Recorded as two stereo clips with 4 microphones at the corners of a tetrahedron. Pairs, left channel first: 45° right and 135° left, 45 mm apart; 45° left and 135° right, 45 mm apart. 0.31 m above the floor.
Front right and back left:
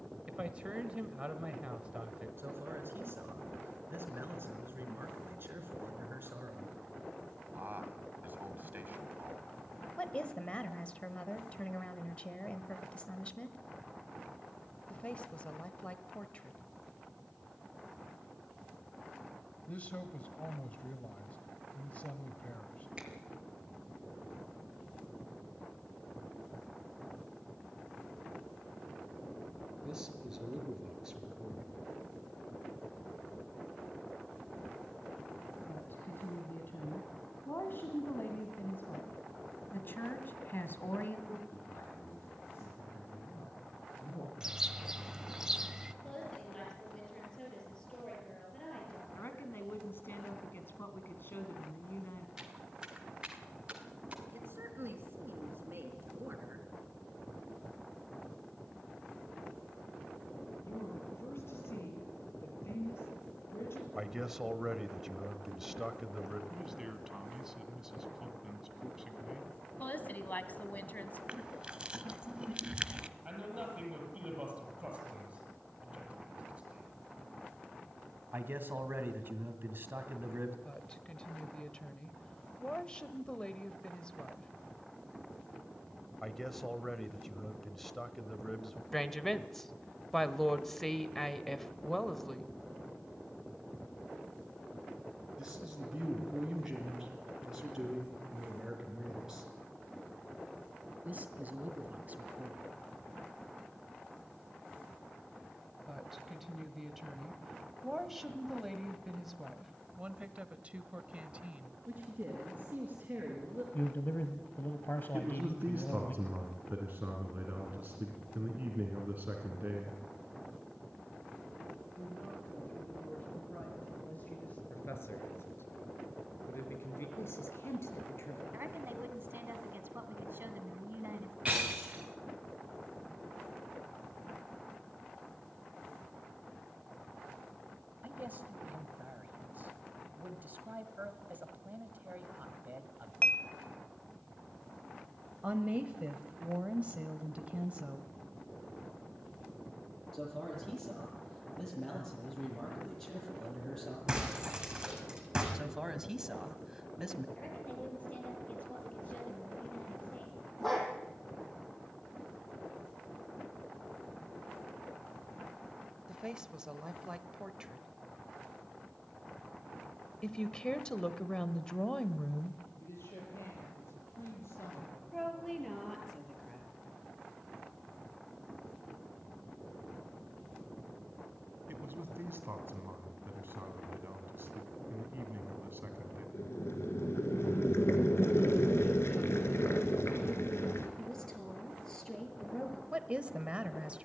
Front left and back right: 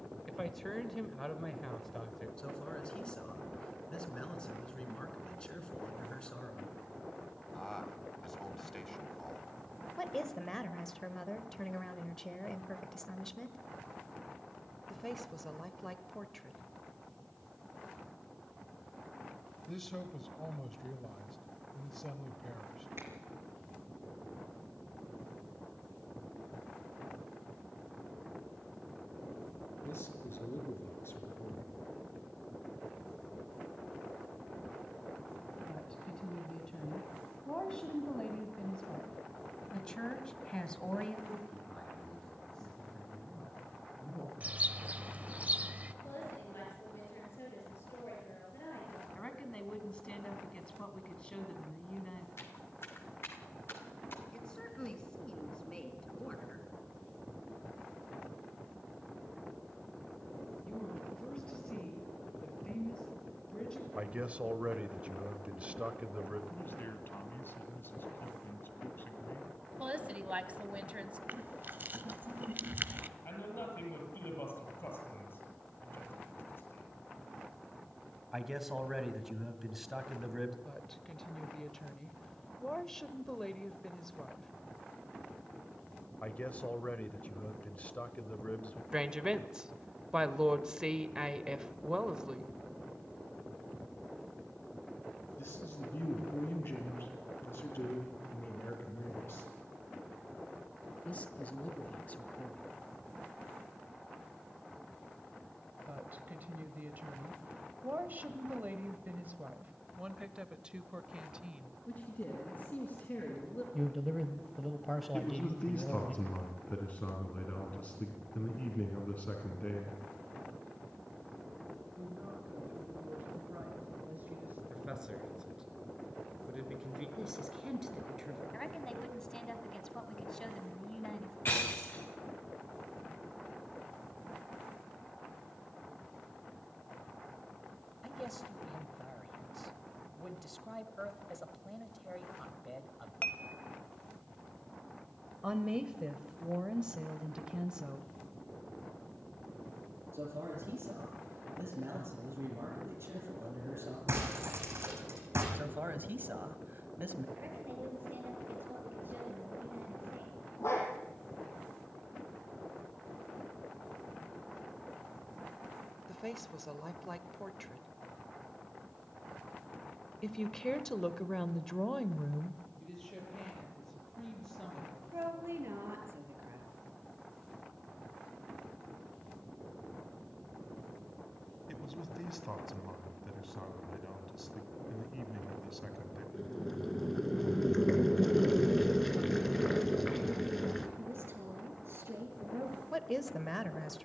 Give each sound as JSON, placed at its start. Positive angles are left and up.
{"t": 0.3, "sound": "a man speaking", "azimuth_deg": 125, "distance_m": 1.0}
{"t": 2.4, "sound": "a man speaking", "azimuth_deg": 110, "distance_m": 4.0}
{"t": 7.5, "sound": "a man speaking", "azimuth_deg": 120, "distance_m": 1.9}
{"t": 10.0, "sound": "a woman speaking", "azimuth_deg": -30, "distance_m": 1.3}
{"t": 14.9, "sound": "a woman speaking", "azimuth_deg": -45, "distance_m": 1.0}
{"t": 19.7, "sound": "a man speaking", "azimuth_deg": -40, "distance_m": 1.2}
{"t": 23.0, "sound": "a finger snap", "azimuth_deg": -155, "distance_m": 5.5}
{"t": 29.9, "sound": "a man speaking", "azimuth_deg": 60, "distance_m": 4.0}
{"t": 35.7, "sound": "a woman speaking", "azimuth_deg": -25, "distance_m": 2.0}
{"t": 39.7, "sound": "a woman speaking", "azimuth_deg": -25, "distance_m": 2.0}
{"t": 41.3, "sound": "a man speaking", "azimuth_deg": -30, "distance_m": 5.5}
{"t": 44.4, "sound": "a bird", "azimuth_deg": -160, "distance_m": 1.1}
{"t": 46.0, "sound": "a woman speaking", "azimuth_deg": 25, "distance_m": 6.0}
{"t": 49.1, "sound": "a woman speaking", "azimuth_deg": -20, "distance_m": 2.5}
{"t": 52.4, "sound": "footsteps", "azimuth_deg": 60, "distance_m": 4.0}
{"t": 54.3, "sound": "a woman speaking", "azimuth_deg": 110, "distance_m": 3.5}
{"t": 60.6, "sound": "a woman speaking", "azimuth_deg": -25, "distance_m": 6.5}
{"t": 64.0, "sound": "a man speaking", "azimuth_deg": -155, "distance_m": 1.3}
{"t": 66.5, "sound": "a man speaking", "azimuth_deg": 60, "distance_m": 2.0}
{"t": 69.8, "sound": "a woman speaking", "azimuth_deg": -85, "distance_m": 1.7}
{"t": 71.3, "sound": "crushing", "azimuth_deg": -165, "distance_m": 0.9}
{"t": 73.2, "sound": "a man speaking", "azimuth_deg": 70, "distance_m": 9.0}
{"t": 78.3, "sound": "a man speaking", "azimuth_deg": 140, "distance_m": 2.5}
{"t": 80.7, "sound": "a woman speaking", "azimuth_deg": -20, "distance_m": 1.1}
{"t": 86.2, "sound": "a man speaking", "azimuth_deg": 35, "distance_m": 1.2}
{"t": 88.9, "sound": "a woman speaking", "azimuth_deg": -115, "distance_m": 1.0}
{"t": 95.4, "sound": "a man speaking", "azimuth_deg": 60, "distance_m": 4.5}
{"t": 101.0, "sound": "a man speaking", "azimuth_deg": 95, "distance_m": 2.5}
{"t": 105.9, "sound": "a woman speaking", "azimuth_deg": -140, "distance_m": 1.6}
{"t": 110.0, "sound": "a woman speaking", "azimuth_deg": 170, "distance_m": 1.1}
{"t": 111.9, "sound": "a man speaking", "azimuth_deg": 85, "distance_m": 5.0}
{"t": 113.7, "sound": "a man speaking", "azimuth_deg": -50, "distance_m": 1.3}
{"t": 115.1, "sound": "a man speaking", "azimuth_deg": 90, "distance_m": 3.0}
{"t": 122.0, "sound": "a woman speaking", "azimuth_deg": -95, "distance_m": 4.5}
{"t": 124.7, "sound": "a man speaking", "azimuth_deg": -65, "distance_m": 4.0}
{"t": 127.2, "sound": "a woman speaking", "azimuth_deg": -60, "distance_m": 4.5}
{"t": 128.5, "sound": "a woman speaking", "azimuth_deg": 115, "distance_m": 2.0}
{"t": 131.4, "sound": "breaking glass", "azimuth_deg": 70, "distance_m": 4.5}
{"t": 138.0, "sound": "a man speaking", "azimuth_deg": 130, "distance_m": 1.7}
{"t": 143.2, "sound": "dishes clattering", "azimuth_deg": -5, "distance_m": 1.3}
{"t": 145.4, "sound": "a woman speaking", "azimuth_deg": 165, "distance_m": 1.1}
{"t": 150.1, "sound": "a man speaking", "azimuth_deg": -120, "distance_m": 8.0}
{"t": 154.1, "sound": "breaking glass", "azimuth_deg": -150, "distance_m": 8.0}
{"t": 155.5, "sound": "a man speaking", "azimuth_deg": -150, "distance_m": 1.9}
{"t": 157.3, "sound": "a woman speaking", "azimuth_deg": -100, "distance_m": 6.5}
{"t": 160.6, "sound": "a dog barking", "azimuth_deg": 40, "distance_m": 5.5}
{"t": 166.1, "sound": "a woman speaking", "azimuth_deg": 135, "distance_m": 0.9}
{"t": 170.2, "sound": "a woman speaking", "azimuth_deg": -15, "distance_m": 1.0}
{"t": 172.8, "sound": "a woman speaking", "azimuth_deg": -35, "distance_m": 7.5}
{"t": 175.1, "sound": "a woman speaking", "azimuth_deg": -130, "distance_m": 6.0}
{"t": 181.7, "sound": "a man speaking", "azimuth_deg": 135, "distance_m": 2.5}
{"t": 186.3, "sound": "boiling", "azimuth_deg": -45, "distance_m": 2.5}
{"t": 191.0, "sound": "a woman speaking", "azimuth_deg": -120, "distance_m": 5.5}
{"t": 192.9, "sound": "a woman speaking", "azimuth_deg": 130, "distance_m": 1.1}